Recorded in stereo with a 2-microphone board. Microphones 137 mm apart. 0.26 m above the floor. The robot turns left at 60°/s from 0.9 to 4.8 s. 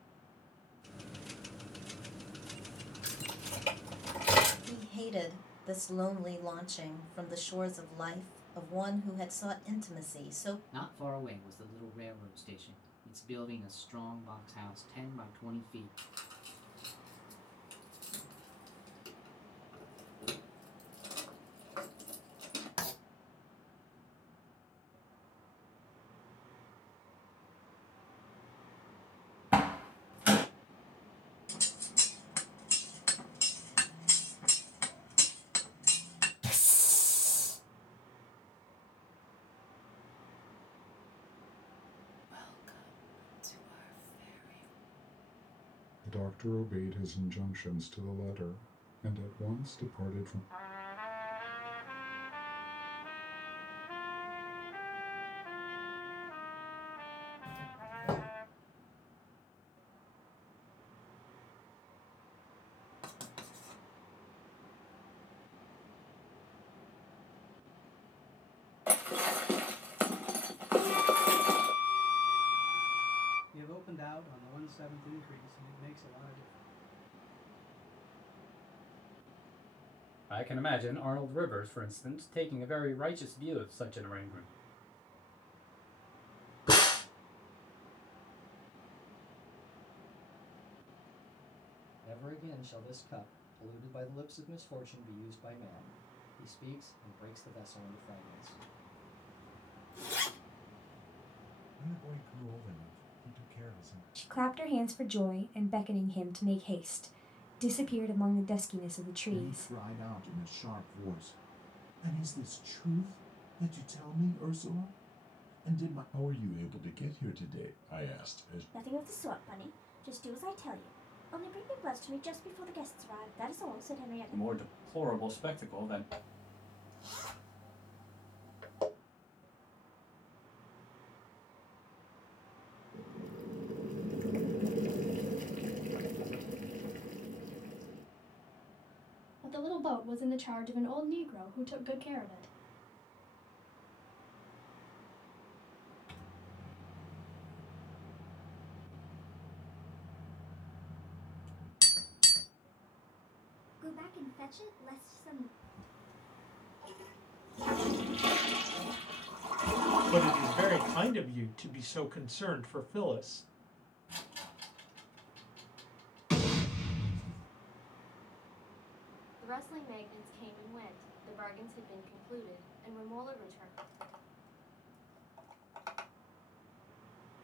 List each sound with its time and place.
3.0 s keys jangling: 75° left (ahead or behind), 3 m; by 4.6 s 5° right (ahead or behind), 3 m
4.7 s a woman speaking: 5° left (ahead or behind), 1.3 m; by 10.6 s centre (ahead or behind), 1.3 m
10.7 s a man speaking: 5° right (ahead or behind), 3 m
16.0 s a squeak: 30° right (ahead or behind), 1.4 m
22.8 s writing: 40° right (ahead or behind), 1.3 m
29.5 s a door slam: 15° right (ahead or behind), 1.0 m
31.5 s scissors: 20° left (ahead or behind), 0.9 m
36.4 s a hiss: centre (ahead or behind), 3 m
42.3 s whispering: 20° right (ahead or behind), 2.5 m
46.0 s a man speaking: centre (ahead or behind), 3.5 m
50.5 s a trumpet: 10° left (ahead or behind), 0.8 m
57.5 s a doorbell: 20° left (ahead or behind), 1.4 m
63.0 s writing: 40° right (ahead or behind), 1.3 m
68.9 s dishes clattering: 15° right (ahead or behind), 0.8 m
70.8 s a flute: 90° right, 1.1 m
73.5 s a man speaking: 25° left (ahead or behind), 1.2 m
80.3 s a man speaking: 10° left (ahead or behind), 1.1 m
86.7 s a crack: 35° left (ahead or behind), 0.9 m
92.0 s a man speaking: 25° left (ahead or behind), 1.1 m
98.5 s a zipper: 20° right (ahead or behind), 3 m
101.8 s a man speaking: 30° right (ahead or behind), 3.5 m
104.2 s a woman speaking: 5° left (ahead or behind), 1.0 m
109.3 s a man speaking: 40° right (ahead or behind), 2.5 m
116.1 s a man speaking: 40° left (ahead or behind), 1.3 m
118.7 s a woman speaking: 20° right (ahead or behind), 2 m
124.3 s a man speaking: 30° left (ahead or behind), 1.7 m
126.1 s a zipper: 40° right (ahead or behind), 1.3 m
132.9 s boiling: 85° right, 0.5 m
139.4 s a woman speaking: 45° right (ahead or behind), 1.4 m
146.1 s a microwave: 5° left (ahead or behind), 2.5 m
151.8 s tapping: 30° left (ahead or behind), 0.6 m
153.8 s a woman speaking: 30° right (ahead or behind), 3 m
155.6 s a toilet flushing: 50° right (ahead or behind), 0.7 m
160.1 s a woman speaking: 5° left (ahead or behind), 2.5 m
164.1 s a rattle: 15° right (ahead or behind), 3.5 m
166.3 s an explosion: 5° left (ahead or behind), 2 m
169.4 s a woman speaking: 25° right (ahead or behind), 2.5 m
173.8 s a running tap: 30° right (ahead or behind), 0.7 m